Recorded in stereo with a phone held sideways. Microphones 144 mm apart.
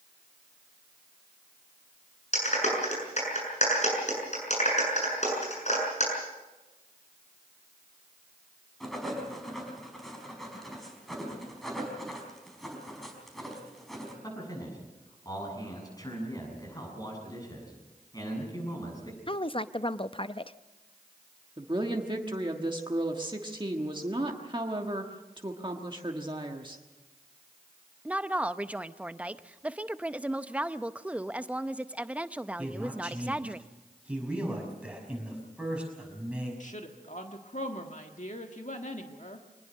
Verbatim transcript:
Supper finished. All hands turned in to help wash the dishes, and in a few moments the... I always liked the rumble part of it. The brilliant victory of this girl of sixteen was not, however, to accomplish her desires. Not at all, rejoined Thorndyke. The fingerprint is a most valuable clue as long as its evidential value is not exaggerated. He realized that in the first of May... Should have gone to Cromer, my dear, if you went anywhere.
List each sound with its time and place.
2.3 s a clap: 50° left (ahead or behind), 6.5 m
8.8 s writing: centre (ahead or behind), 4.5 m
14.2 s a man speaking: 25° left (ahead or behind), 8 m
19.3 s a woman speaking: 35° left (ahead or behind), 0.6 m
21.6 s a woman speaking: 35° right (ahead or behind), 1.5 m
28.1 s a woman speaking: 10° right (ahead or behind), 0.6 m
32.6 s a man speaking: 10° right (ahead or behind), 6.5 m
36.6 s a woman speaking: 60° left (ahead or behind), 1.5 m